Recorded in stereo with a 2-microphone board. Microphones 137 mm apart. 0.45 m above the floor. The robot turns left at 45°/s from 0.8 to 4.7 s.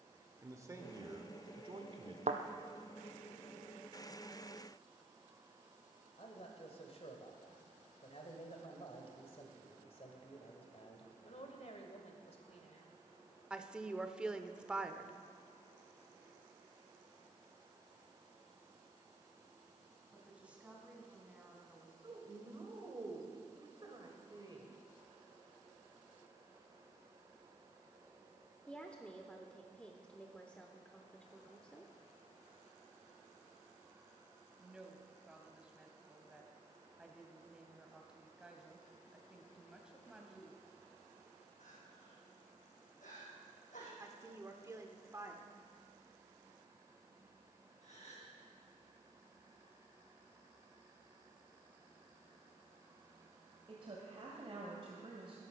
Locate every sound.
0.4 s a man speaking: 40° right, 1.5 m; by 2.2 s 100° right, 1.5 m
2.3 s a thud: 60° right (ahead or behind), 1.2 m; by 2.4 s 65° right (ahead or behind), 1.2 m
6.2 s a man speaking: 45° left (ahead or behind), 2 m
11.3 s a woman speaking: 55° left (ahead or behind), 2 m
13.5 s a woman speaking: 5° right (ahead or behind), 0.9 m
20.1 s a woman speaking: 10° right (ahead or behind), 3 m
22.0 s a woman speaking: 30° right (ahead or behind), 2 m
28.7 s a woman speaking: 10° left (ahead or behind), 1.0 m
34.6 s a woman speaking: 5° right (ahead or behind), 2 m
41.6 s crying: 65° left (ahead or behind), 4.5 m
44.0 s a woman speaking: 25° right (ahead or behind), 1.4 m
47.8 s a gasp: 60° left (ahead or behind), 4 m
53.7 s a woman speaking: 45° right (ahead or behind), 1.9 m